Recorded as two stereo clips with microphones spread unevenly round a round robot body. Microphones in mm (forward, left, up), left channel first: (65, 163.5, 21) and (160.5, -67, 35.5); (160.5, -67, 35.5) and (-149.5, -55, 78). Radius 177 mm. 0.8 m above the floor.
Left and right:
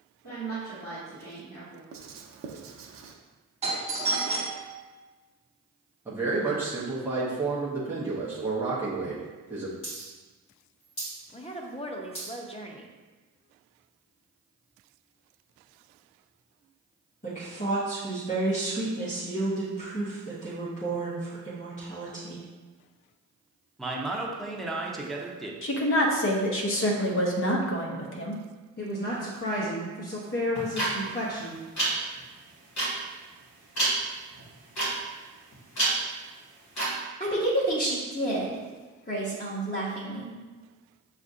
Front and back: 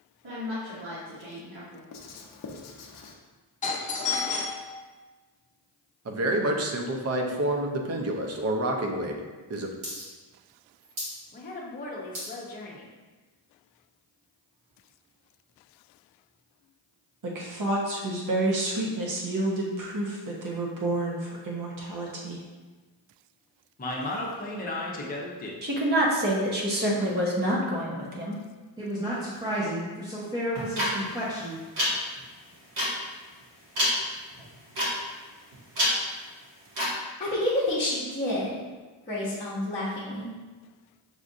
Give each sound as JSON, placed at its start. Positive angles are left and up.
{"t": 0.2, "sound": "a woman speaking", "azimuth_deg": 170, "distance_m": 1.9}
{"t": 1.9, "sound": "writing", "azimuth_deg": -40, "distance_m": 0.6}
{"t": 3.6, "sound": "a doorbell", "azimuth_deg": -20, "distance_m": 0.8}
{"t": 6.0, "sound": "a man speaking", "azimuth_deg": -150, "distance_m": 0.6}
{"t": 9.8, "sound": "a dropped coin", "azimuth_deg": 165, "distance_m": 1.9}
{"t": 11.3, "sound": "a woman speaking", "azimuth_deg": 50, "distance_m": 0.7}
{"t": 17.2, "sound": "a woman speaking", "azimuth_deg": 165, "distance_m": 0.7}
{"t": 23.8, "sound": "a man speaking", "azimuth_deg": 30, "distance_m": 0.7}
{"t": 25.6, "sound": "a woman speaking", "azimuth_deg": 120, "distance_m": 0.6}
{"t": 28.8, "sound": "a woman speaking", "azimuth_deg": 95, "distance_m": 0.7}
{"t": 30.6, "sound": "ticking", "azimuth_deg": 155, "distance_m": 1.6}
{"t": 37.2, "sound": "a woman speaking", "azimuth_deg": 60, "distance_m": 0.8}